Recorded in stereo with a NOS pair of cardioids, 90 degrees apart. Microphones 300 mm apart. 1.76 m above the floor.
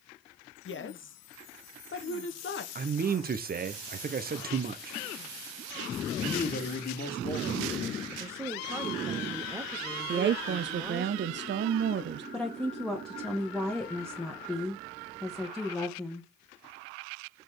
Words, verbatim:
Yes? But who decides? I mean to say, I think I said too much. I knew that it would be most vulnerable. The acorns were ground in stone mortars, but I think you ought to tell me why it must not be, as I do love him.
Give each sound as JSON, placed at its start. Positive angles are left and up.
{"t": 0.7, "sound": "a woman speaking", "azimuth_deg": 40, "distance_m": 1.3}
{"t": 2.8, "sound": "a man speaking", "azimuth_deg": -30, "distance_m": 1.1}
{"t": 6.2, "sound": "a man speaking", "azimuth_deg": 30, "distance_m": 1.8}
{"t": 8.1, "sound": "a woman speaking", "azimuth_deg": -10, "distance_m": 1.0}
{"t": 10.1, "sound": "a woman speaking", "azimuth_deg": -40, "distance_m": 0.6}
{"t": 12.3, "sound": "a woman speaking", "azimuth_deg": 0, "distance_m": 1.8}